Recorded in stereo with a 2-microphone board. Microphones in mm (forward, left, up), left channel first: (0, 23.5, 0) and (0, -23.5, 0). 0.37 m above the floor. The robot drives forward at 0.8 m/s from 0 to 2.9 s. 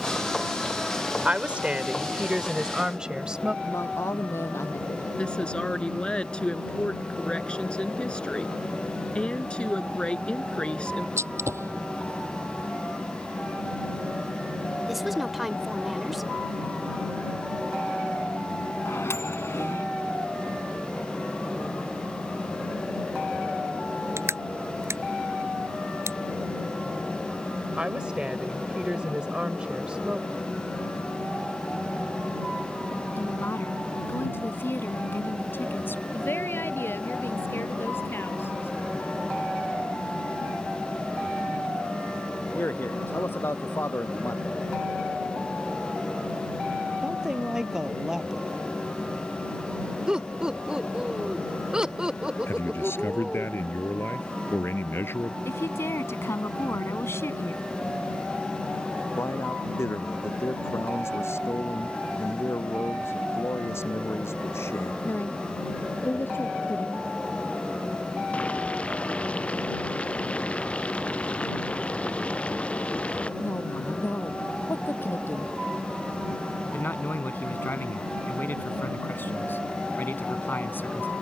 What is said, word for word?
I was standing, Peters in his armchair, smoked among all the men I met. This has already led to important corrections in history, and to a great increase in... This was no time for manners. I was standing, Peters in his armchair, smoking. In the latter, going to the theater and getting the tickets. The very idea of your being scared of those cows. Here, here. Tell us about your father and your mother. Something like a leopard. Have you discovered that in your life, or any measure of... If you dare to come aboard, I will shoot you. Cried out bitterly that their crowns were stolen and their robes of glorious memories were shamed. Nine. They looked at pity. No, no. What good can it do? And not knowing what he was driving at, I waited for further questions, ready to reply in circumstances.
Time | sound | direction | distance
1.2 | a woman speaking | 25° right (ahead or behind) | ?
3.6 | a woman speaking | 65° left (ahead or behind) | ?
5.2 | a woman speaking | 25° left (ahead or behind) | ?
11.2 | a gunshot | 70° right (ahead or behind) | ?
14.9 | a woman speaking | centre (ahead or behind) | ?
18.9 | a microwave | 65° left (ahead or behind) | ?
24.2 | crushing | 75° right (ahead or behind) | ?
27.8 | a woman speaking | 25° right (ahead or behind) | ?
33.2 | a woman speaking | 50° left (ahead or behind) | ?
36.1 | a woman speaking | 55° left (ahead or behind) | ?
42.5 | a man speaking | 55° left (ahead or behind) | ?
47.0 | a woman speaking | 10° right (ahead or behind) | ?
50.1 | laughter | 15° right (ahead or behind) | ?
52.5 | a man speaking | 55° left (ahead or behind) | ?
55.5 | a woman speaking | 65° left (ahead or behind) | ?
59.2 | a man speaking | 65° left (ahead or behind) | ?
65.0 | a woman speaking | 50° left (ahead or behind) | ?
68.3 | boiling | 25° left (ahead or behind) | ?
73.4 | a woman speaking | 50° left (ahead or behind) | ?
76.7 | a man speaking | 45° left (ahead or behind) | ?